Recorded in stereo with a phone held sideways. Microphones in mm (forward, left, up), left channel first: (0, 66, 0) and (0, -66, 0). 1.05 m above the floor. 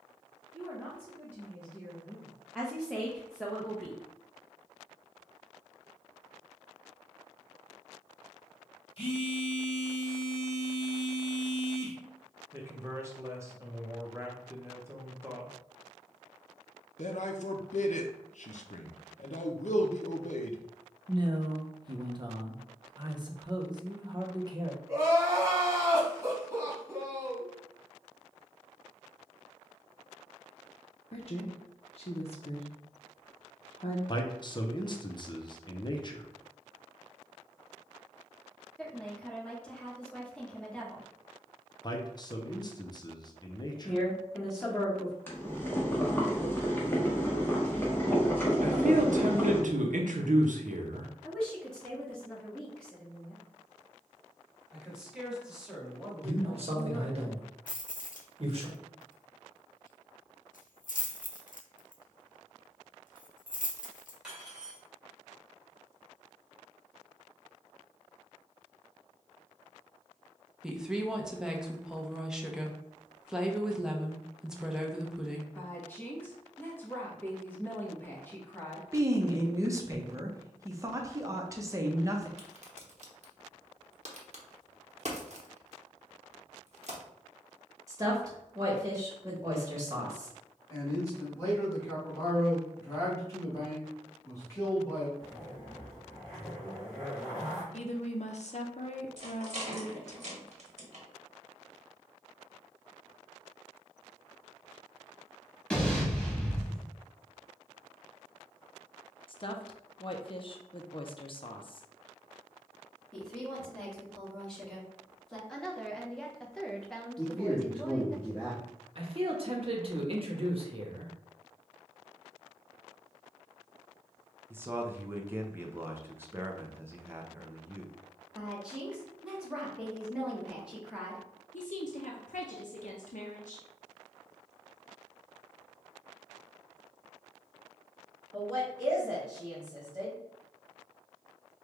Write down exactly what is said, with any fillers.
You are not so good to me as dear Lou. As you say, so it will be. They conversed less and were more rapt in their own thought. Then I forbid it, she screamed, and I will be obeyed. No, he went on. I suppose you hardly care. Frederick, she whispered. Pardon? Like some instances in nature. Certainly, Cutter liked to have his wife think him a devil. Like some instances in nature. Here, in the suburb of... I feel tempted to introduce here... I wish you could stay with us another week, said Amelia. I could scarce discern what... You know something I don't. You should... Beat three whites of eggs with pulverised sugar, flavour with lemon, and spread over the pudding. By jinx, that's right, Bailey's melon patch, he cried. Being a newspaper, he thought he ought to say nothing. Stuffed whitefish with oyster sauce. An instant later, the capybara, dragged to the bank, was killed by a... Either we must separate or... Stuffed whitefish with oyster sauce. Beat three whites of eggs with pulverized sugar. Fled another and yet a third found the boys enjoying the... I feel tempted to introduce here. He saw that he would again be obliged to experiment as he had in early youth. Uh, Jinx, that's right, Bailey's melon patch, he cried. He seems to have a prejudice against marriage. But what is it? She insisted.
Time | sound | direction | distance
0.5 | a woman speaking | 15° right (ahead or behind) | 1.0 m
2.5 | a woman speaking | 5° left (ahead or behind) | 0.6 m
9.0 | a phone buzzing | 45° left (ahead or behind) | 1.0 m
12.5 | a man speaking | 20° right (ahead or behind) | 0.9 m
17.0 | a man speaking | 65° left (ahead or behind) | 0.6 m
21.1 | a man speaking | 35° right (ahead or behind) | 0.7 m
24.9 | crying | 20° right (ahead or behind) | 1.8 m
31.1 | a woman speaking | 50° left (ahead or behind) | 0.6 m
34.1 | a man speaking | 35° left (ahead or behind) | 0.6 m
38.8 | a woman speaking | 10° left (ahead or behind) | 1.6 m
41.8 | a man speaking | 30° left (ahead or behind) | 0.6 m
43.9 | a woman speaking | 10° left (ahead or behind) | 1.0 m
45.3 | boiling | 15° left (ahead or behind) | 0.9 m
48.6 | a man speaking | 75° right (ahead or behind) | 0.7 m
51.2 | a woman speaking | 5° left (ahead or behind) | 1.7 m
54.7 | a man speaking | 5° right (ahead or behind) | 1.3 m
56.2 | a man speaking | 50° right (ahead or behind) | 1.2 m
57.7 | keys jangling | 85° left | 0.7 m
64.2 | cutlery clinking | 5° right (ahead or behind) | 1.9 m
70.6 | a woman speaking | 5° right (ahead or behind) | 0.7 m
75.5 | a woman speaking | 15° left (ahead or behind) | 1.2 m
78.9 | a woman speaking | 25° right (ahead or behind) | 0.8 m
82.4 | a crack | 60° right (ahead or behind) | 0.9 m
87.9 | a woman speaking | 30° right (ahead or behind) | 1.2 m
90.7 | a man speaking | 25° left (ahead or behind) | 2 m
95.2 | a zipper | 5° left (ahead or behind) | 2 m
97.7 | a woman speaking | 60° left (ahead or behind) | 0.6 m
99.2 | a rattle | 55° right (ahead or behind) | 1.2 m
105.7 | an explosion | 5° left (ahead or behind) | 1.2 m
109.3 | a woman speaking | 40° left (ahead or behind) | 0.5 m
113.1 | a woman speaking | 5° left (ahead or behind) | 1.8 m
115.5 | a woman speaking | 5° left (ahead or behind) | 0.5 m
117.2 | a man speaking | 10° left (ahead or behind) | 1.5 m
119.0 | a man speaking | 45° right (ahead or behind) | 0.9 m
124.5 | a man speaking | 15° right (ahead or behind) | 0.5 m
128.3 | a woman speaking | 5° right (ahead or behind) | 1.2 m
131.5 | a woman speaking | 70° left (ahead or behind) | 0.5 m
138.3 | a woman speaking | 10° right (ahead or behind) | 2 m